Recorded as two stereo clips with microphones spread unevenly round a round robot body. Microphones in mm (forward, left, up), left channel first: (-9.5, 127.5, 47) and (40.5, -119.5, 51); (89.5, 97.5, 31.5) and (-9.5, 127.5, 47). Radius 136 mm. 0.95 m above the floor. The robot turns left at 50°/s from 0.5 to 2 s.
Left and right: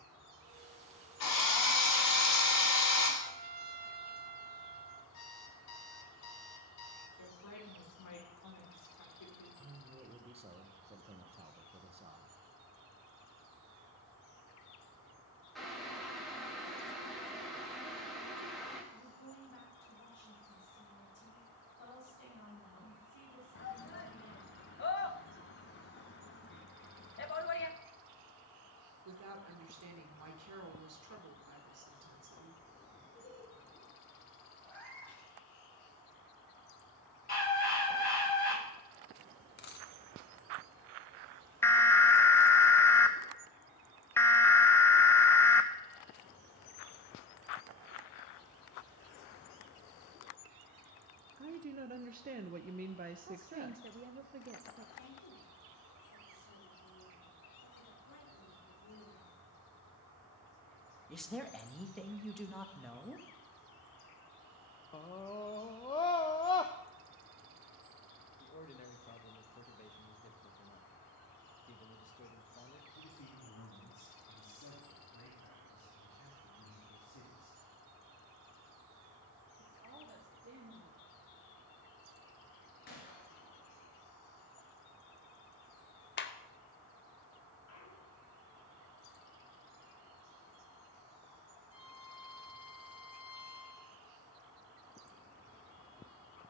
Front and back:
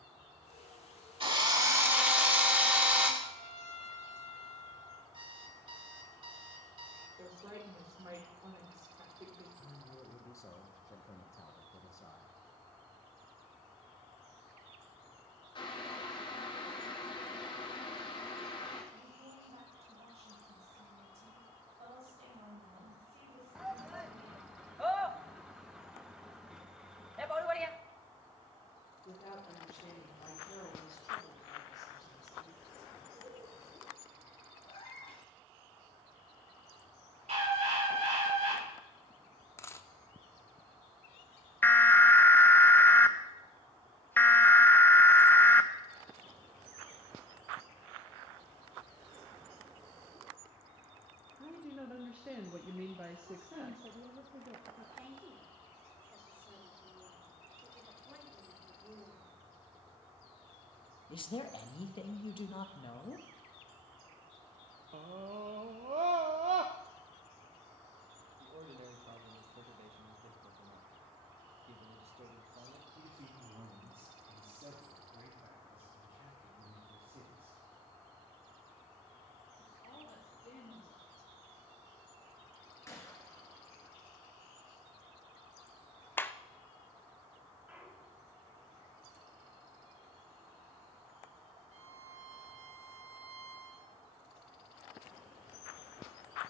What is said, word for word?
The friends might unexpectedly. It would be so. Some kind of topic for the side. Are we going back to Washington Square too? I'll stay on and see the sights later. Without understanding why Carol was troubled by this intensity. I do not understand what you mean by sixth sense. Things that we ever forget, like thank you. Such a subtle behavior, but to the point that it hurt you. Is there anything you do not know? Oh! The ordinary problem with perturbation was difficult enough. Given the distorted climate, we received warnings and several night battles encamping in other cities. It's all that's dim.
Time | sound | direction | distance
1.2 | a drill | 125° left | 2.5 m
3.2 | a trumpet | 30° right | 0.9 m
5.1 | an alarm clock | 130° left | 1.3 m
7.2 | a woman speaking | 105° left | 3 m
9.6 | a man speaking | 25° right | 1.0 m
15.6 | boiling | 10° left | 2 m
18.9 | a woman speaking | 150° left | 5.5 m
23.6 | a shout | 75° left | 1.2 m
29.1 | a woman speaking | 65° right | 1.5 m
33.1 | laughter | 140° left | 7 m
34.6 | a cat meowing | 20° left | 3 m
37.3 | a scream | 160° left | 7 m
39.6 | a dropped coin | 50° left | 0.8 m
41.6 | an alarm | 30° left | 0.7 m
51.4 | a woman speaking | 110° right | 0.6 m
53.3 | a woman speaking | 130° right | 0.5 m
55.0 | a woman speaking | 90° left | 2.5 m
61.1 | a man speaking | 15° left | 1.1 m
64.9 | a scream | 170° left | 0.5 m
68.4 | a man speaking | 160° left | 1.2 m
73.0 | a man speaking | 135° left | 2.5 m
79.6 | a woman speaking | 25° right | 2 m
82.9 | a gunshot | 50° left | 2.5 m
86.2 | a clap | 55° left | 0.7 m
87.7 | a clunk | 90° left | 2.5 m
91.7 | a violin | 170° left | 1.1 m